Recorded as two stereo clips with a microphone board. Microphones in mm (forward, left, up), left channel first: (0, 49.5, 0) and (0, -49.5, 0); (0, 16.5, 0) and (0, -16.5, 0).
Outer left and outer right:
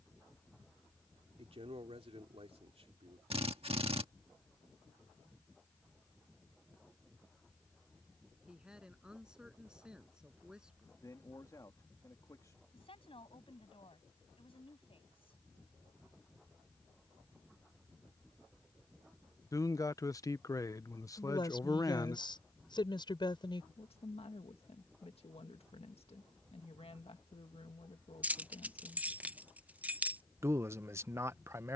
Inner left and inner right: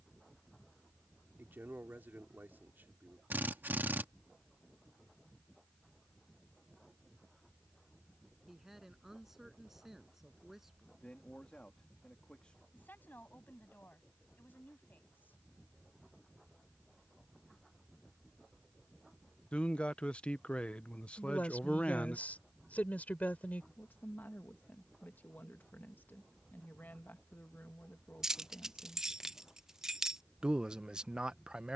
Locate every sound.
1.4 s a man speaking: 85° right
3.3 s a drill: 80° right
8.5 s a woman speaking: 10° right (ahead or behind)
11.0 s a man speaking: 35° left (ahead or behind)
12.7 s a woman speaking: 70° left (ahead or behind)
19.5 s a man speaking: 35° left (ahead or behind)
21.2 s a woman speaking: 50° left (ahead or behind)
23.8 s a woman speaking: 85° left
28.2 s keys jangling: 15° right (ahead or behind)
30.4 s a man speaking: 25° right (ahead or behind)